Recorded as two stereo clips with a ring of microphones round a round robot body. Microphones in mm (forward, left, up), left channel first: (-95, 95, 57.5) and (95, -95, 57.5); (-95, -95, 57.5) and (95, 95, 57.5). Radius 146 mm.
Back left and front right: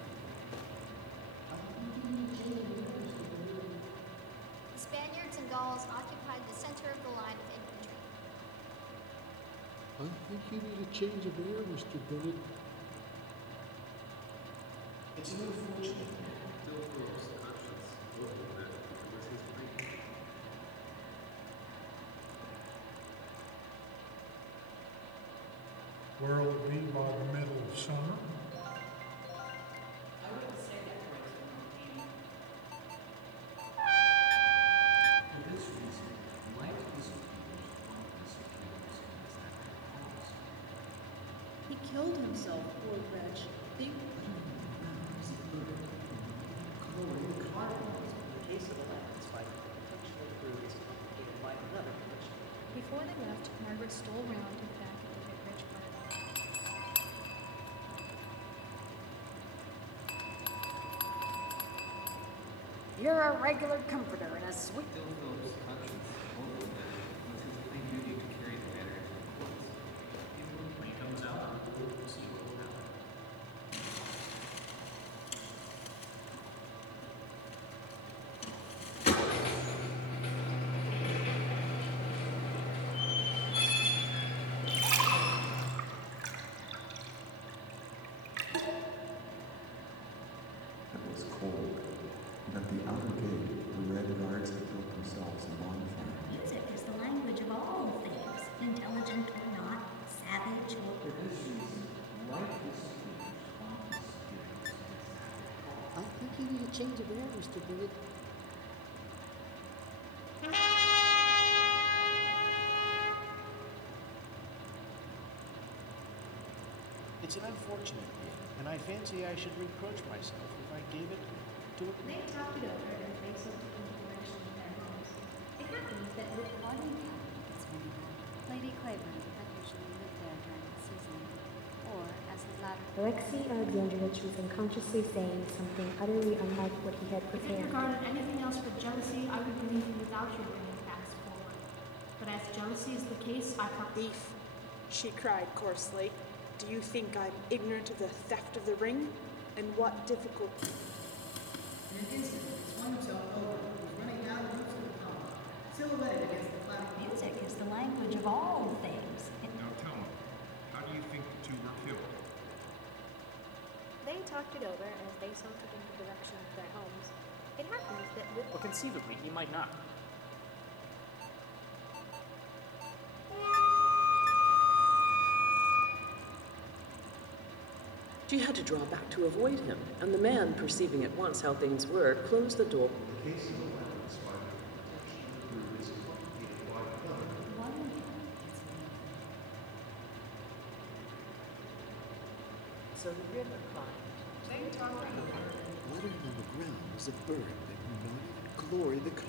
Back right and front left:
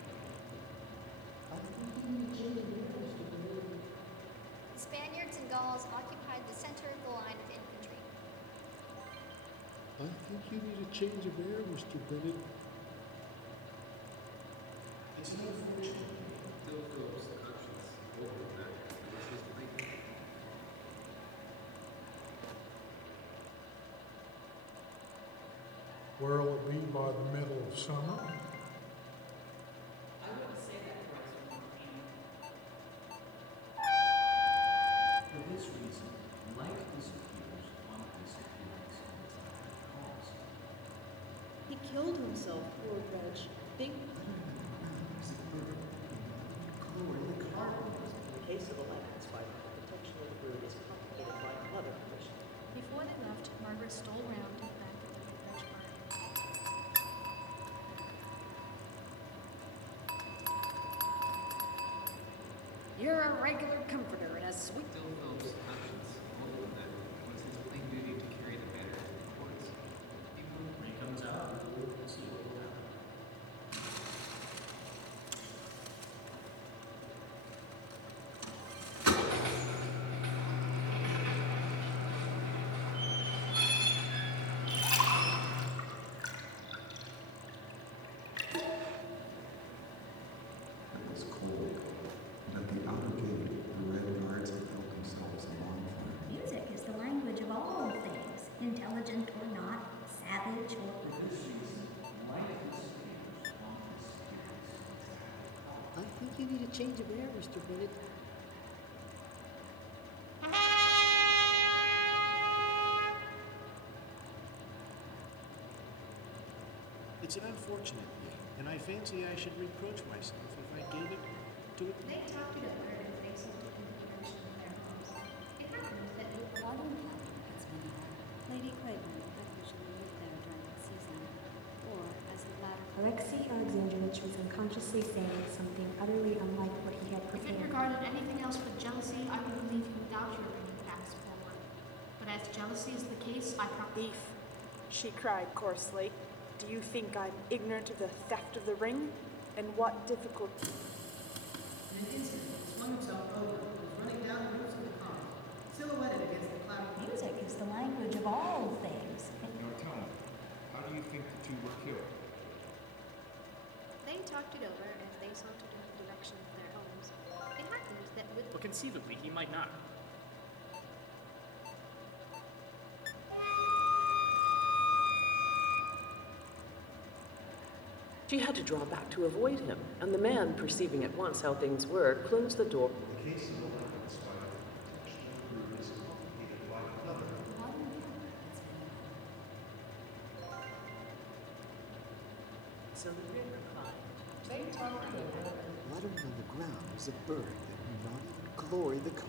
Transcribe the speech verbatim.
The Spaniards and Gauls occupied the center of the line of infantry. I think you need a change of air, Mister Bennett. It's an unfortunate. Still throws conscience. Both of that. Unless he's breaking. Where will it be by the middle of summer? I wouldn't say that for For this reason, light disappears on disappearance in his after cause. He killed himself, poor wretch. They put him in the ground as the bird. Chloe, the cardinal, was in the case of the land, despite the potentially curious complicated by another condition. Before they left, Margaret stole round to the back of the vicarage garden. You're a regular comforter and a sweet. Still Philip's conscience. All of that was his plain duty to carry the matter to the courts. Even when he comes out, we'll see what will happen. It was cold. At the outer gate, the Red Guards had built themselves a long camp. Music is the language of all things, intelligent or not, savage or... For this reason, light disappears on disappearance. I think you need a change of air, Mister Bennett. It's an unfortunate gift, and I fancy I should reproach myself if I gave it to a... They talked it over and they sent it in the direction of their homes. It happens that with one it's me. Lady Clayburn had usually lived there during the season, or as the latter... Alexei Alexandrovich was unconsciously saying something utterly unlike what he had prepared. If it regarded anything else but jealousy, I would believe him without your bringing facts forward. But as jealousy is the case, I... Beef, she cried coarsely. Do you think I'm ignorant of the theft of the ring? And what difficulty? In an instant, he swung himself over and was running down the roofs of the columns, silhouetted against the cloudy... Music is the language of all things. Now tell me, how do you think the two were killed? They talked it over as they sauntered in the direction of their homes. It happens that with... Well, conceivably, he might not. She had to draw back to avoid him, and the man, perceiving at once how things were, closed the door. The case of the weapons by the protection of the crew is complicated by another. So the river climbed. They talked over. Fluttering on the ground was a bird that knew not even glory the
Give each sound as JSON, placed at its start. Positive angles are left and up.
{"t": 1.5, "sound": "a man speaking", "azimuth_deg": -25, "distance_m": 2.5}
{"t": 4.7, "sound": "a woman speaking", "azimuth_deg": -10, "distance_m": 2.0}
{"t": 10.0, "sound": "a man speaking", "azimuth_deg": -100, "distance_m": 1.3}
{"t": 15.2, "sound": "a man speaking", "azimuth_deg": 45, "distance_m": 8.5}
{"t": 16.6, "sound": "a man speaking", "azimuth_deg": 90, "distance_m": 4.5}
{"t": 19.8, "sound": "a finger snap", "azimuth_deg": 35, "distance_m": 5.5}
{"t": 26.2, "sound": "a man speaking", "azimuth_deg": -65, "distance_m": 1.7}
{"t": 30.2, "sound": "a woman speaking", "azimuth_deg": -5, "distance_m": 9.0}
{"t": 33.8, "sound": "a trumpet", "azimuth_deg": -60, "distance_m": 0.5}
{"t": 35.3, "sound": "a man speaking", "azimuth_deg": -50, "distance_m": 5.0}
{"t": 41.7, "sound": "a woman speaking", "azimuth_deg": -15, "distance_m": 1.8}
{"t": 44.1, "sound": "a man speaking", "azimuth_deg": -5, "distance_m": 6.5}
{"t": 48.3, "sound": "a man speaking", "azimuth_deg": -20, "distance_m": 1.7}
{"t": 52.7, "sound": "a woman speaking", "azimuth_deg": 10, "distance_m": 2.0}
{"t": 56.1, "sound": "a doorbell", "azimuth_deg": 100, "distance_m": 1.3}
{"t": 63.0, "sound": "a woman speaking", "azimuth_deg": 25, "distance_m": 1.5}
{"t": 64.9, "sound": "a man speaking", "azimuth_deg": 50, "distance_m": 4.5}
{"t": 70.8, "sound": "a man speaking", "azimuth_deg": 115, "distance_m": 6.5}
{"t": 73.7, "sound": "crumpling", "azimuth_deg": 65, "distance_m": 3.5}
{"t": 79.2, "sound": "a squeak", "azimuth_deg": 65, "distance_m": 3.5}
{"t": 84.7, "sound": "a splash", "azimuth_deg": -30, "distance_m": 4.0}
{"t": 90.9, "sound": "a man speaking", "azimuth_deg": 35, "distance_m": 3.5}
{"t": 96.3, "sound": "a woman speaking", "azimuth_deg": 130, "distance_m": 3.5}
{"t": 101.0, "sound": "a man speaking", "azimuth_deg": 30, "distance_m": 6.0}
{"t": 106.0, "sound": "a man speaking", "azimuth_deg": -110, "distance_m": 1.1}
{"t": 110.4, "sound": "a trumpet", "azimuth_deg": 70, "distance_m": 2.0}
{"t": 117.2, "sound": "a man speaking", "azimuth_deg": -110, "distance_m": 0.9}
{"t": 122.0, "sound": "a woman speaking", "azimuth_deg": 50, "distance_m": 7.0}
{"t": 126.5, "sound": "a woman speaking", "azimuth_deg": -30, "distance_m": 3.0}
{"t": 128.5, "sound": "a woman speaking", "azimuth_deg": -140, "distance_m": 1.2}
{"t": 133.0, "sound": "a woman speaking", "azimuth_deg": 50, "distance_m": 1.5}
{"t": 137.3, "sound": "a woman speaking", "azimuth_deg": 50, "distance_m": 4.0}
{"t": 143.9, "sound": "a woman speaking", "azimuth_deg": 145, "distance_m": 0.9}
{"t": 150.6, "sound": "a running tap", "azimuth_deg": 90, "distance_m": 2.5}
{"t": 151.9, "sound": "a man speaking", "azimuth_deg": 80, "distance_m": 5.5}
{"t": 157.0, "sound": "a woman speaking", "azimuth_deg": 125, "distance_m": 2.5}
{"t": 159.6, "sound": "a man speaking", "azimuth_deg": -60, "distance_m": 3.5}
{"t": 164.0, "sound": "a woman speaking", "azimuth_deg": 35, "distance_m": 1.3}
{"t": 168.5, "sound": "a man speaking", "azimuth_deg": 60, "distance_m": 1.2}
{"t": 173.3, "sound": "a flute", "azimuth_deg": 60, "distance_m": 4.5}
{"t": 178.3, "sound": "a woman speaking", "azimuth_deg": -55, "distance_m": 1.1}
{"t": 183.0, "sound": "a man speaking", "azimuth_deg": 5, "distance_m": 7.0}
{"t": 187.5, "sound": "a woman speaking", "azimuth_deg": 20, "distance_m": 4.5}
{"t": 192.9, "sound": "a woman speaking", "azimuth_deg": 50, "distance_m": 2.0}
{"t": 194.4, "sound": "a woman speaking", "azimuth_deg": 115, "distance_m": 3.0}
{"t": 195.8, "sound": "a man speaking", "azimuth_deg": 115, "distance_m": 0.9}